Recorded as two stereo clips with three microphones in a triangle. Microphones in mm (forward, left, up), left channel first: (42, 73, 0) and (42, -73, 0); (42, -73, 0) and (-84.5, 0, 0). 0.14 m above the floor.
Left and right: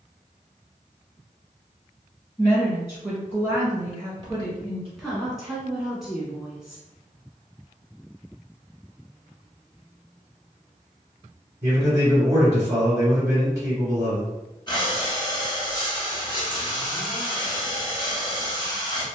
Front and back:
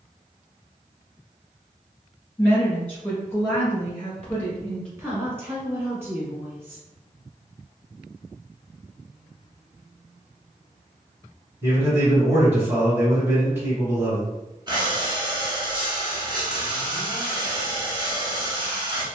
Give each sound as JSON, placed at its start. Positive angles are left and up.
{"t": 2.4, "sound": "a woman speaking", "azimuth_deg": 20, "distance_m": 1.5}
{"t": 5.0, "sound": "a woman speaking", "azimuth_deg": -170, "distance_m": 1.1}
{"t": 11.6, "sound": "a man speaking", "azimuth_deg": -145, "distance_m": 1.8}
{"t": 14.7, "sound": "breathing", "azimuth_deg": 120, "distance_m": 0.8}